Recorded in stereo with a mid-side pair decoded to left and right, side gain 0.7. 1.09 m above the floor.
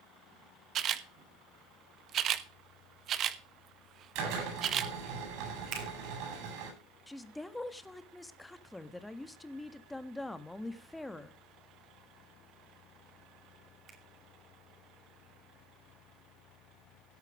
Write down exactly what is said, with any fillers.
She's devilish like Miss Cutler that I used to meet at Dum Dum, only fairer.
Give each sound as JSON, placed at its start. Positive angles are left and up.
{"t": 0.8, "sound": "a camera shutter", "azimuth_deg": -45, "distance_m": 1.2}
{"t": 4.2, "sound": "a drill", "azimuth_deg": -65, "distance_m": 10.0}
{"t": 5.7, "sound": "a finger snap", "azimuth_deg": -55, "distance_m": 5.5}
{"t": 7.1, "sound": "a woman speaking", "azimuth_deg": 5, "distance_m": 1.6}
{"t": 13.9, "sound": "a finger snap", "azimuth_deg": -35, "distance_m": 3.5}